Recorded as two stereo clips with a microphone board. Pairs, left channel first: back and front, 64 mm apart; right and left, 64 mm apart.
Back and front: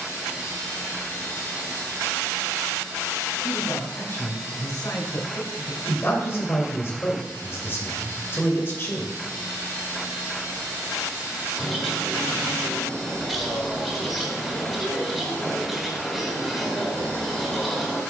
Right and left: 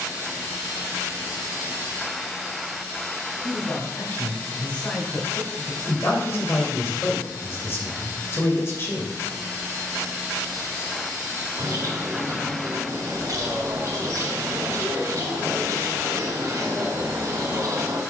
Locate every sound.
3.4 s a man speaking: 145° right, 3.5 m; by 5.8 s 170° right, 3 m
5.9 s a man speaking: 135° right, 2 m
11.6 s a bird: 90° left, 1.6 m